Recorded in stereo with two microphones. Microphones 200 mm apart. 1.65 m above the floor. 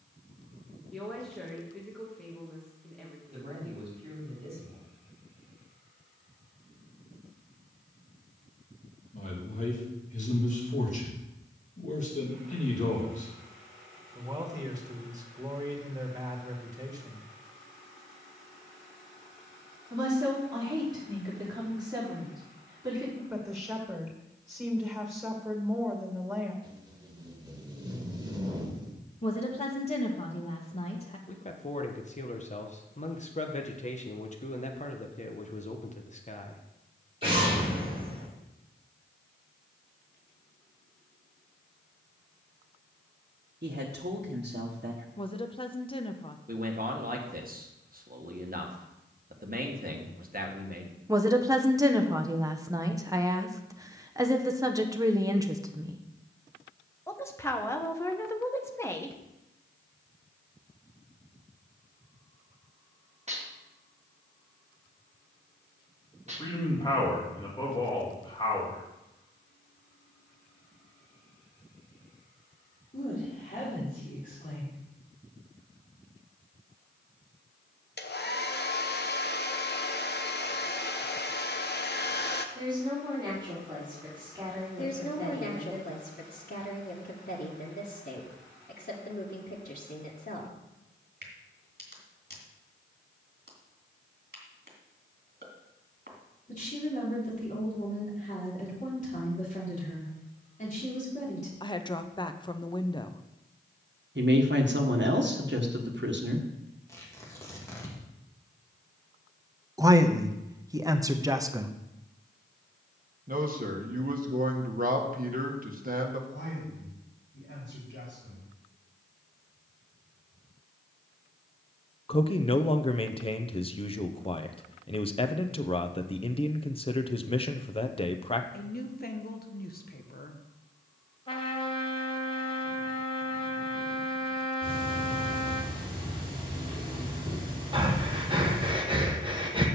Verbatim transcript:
He always showed physical feebleness in The everything. brandy was purely medicinal. My wife is a misfortune, worse than any dog's. The wealthier students gloried in their bad reputation. For myself, I hate to think of the coming severance. But if it But the shepherd seemed to have suffered more than the lamb. Was it a pleasant dinner party last night? We crept forward and concealed ourselves among the scrub vegetation which grew in that part of the pit which was open to the sky. He had told himself that Was it a pleasant dinner party? we went on like this, slowly enough. But the main thing was that we made Was it a pleasant dinner party last night? I asked, as if the subject really interested me. What was power over another woman's maid? Freedom and power, and above all, power. Good heavens, he exclaimed. There's no more natural place for the scattering There's of no more confetti natural than place for the scattering of confetti than this state, except the moving picture scene itself. But she remembered that the old woman had at one time befriended her, and she was ready to. I had dropped back from the window. He may find someone else, suggested the prisoner. Quietly, he answered Jasper. No, sir, you was going to rob Peter to stand up. Quietly, he answered Jasper. Koki no longer maintained his usual quiet, and it was evident to Rod that the Indian considered his mission for that day practical. A newfangled newspaper.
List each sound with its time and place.
0.9 s a woman speaking: centre (ahead or behind), 1.7 m
3.3 s a man speaking: 30° right (ahead or behind), 5 m
9.1 s a man speaking: 35° left (ahead or behind), 2.5 m
14.2 s a man speaking: 20° right (ahead or behind), 1.6 m
19.9 s a woman speaking: 20° right (ahead or behind), 4 m
23.3 s a woman speaking: 10° right (ahead or behind), 1.9 m
26.6 s tape being pulled: 20° right (ahead or behind), 1.5 m
29.2 s a woman speaking: 35° left (ahead or behind), 1.2 m
31.3 s a man speaking: 35° left (ahead or behind), 0.9 m
37.2 s an explosion: 30° right (ahead or behind), 4.5 m
43.6 s a man speaking: 55° right (ahead or behind), 1.0 m
45.2 s a woman speaking: 25° left (ahead or behind), 0.7 m
46.5 s a man speaking: 45° right (ahead or behind), 1.5 m
51.1 s a woman speaking: 15° right (ahead or behind), 0.9 m
57.1 s a woman speaking: 15° left (ahead or behind), 1.1 m
63.3 s dishes clattering: 35° right (ahead or behind), 1.5 m
66.4 s a man speaking: 20° left (ahead or behind), 3 m
72.9 s a woman speaking: 40° left (ahead or behind), 4.5 m
78.0 s a hair dryer: 55° left (ahead or behind), 0.8 m
82.5 s a woman speaking: 20° right (ahead or behind), 5 m
84.8 s a woman speaking: 50° left (ahead or behind), 1.6 m
91.2 s a crack: 55° right (ahead or behind), 2.5 m
96.5 s a woman speaking: 40° left (ahead or behind), 3.5 m
101.6 s a woman speaking: 25° left (ahead or behind), 0.7 m
104.2 s a woman speaking: 65° right (ahead or behind), 1.4 m
106.9 s tearing paper: 15° left (ahead or behind), 1.9 m
109.8 s a man speaking: 15° right (ahead or behind), 0.7 m
113.3 s a man speaking: 45° right (ahead or behind), 1.3 m
116.3 s a man speaking: 65° left (ahead or behind), 4 m
122.1 s a man speaking: 30° left (ahead or behind), 0.7 m
128.5 s a woman speaking: 50° left (ahead or behind), 1.1 m
131.3 s a trumpet: 30° left (ahead or behind), 1.8 m
134.6 s ticking: 25° right (ahead or behind), 5 m
137.7 s breathing: 25° right (ahead or behind), 1.2 m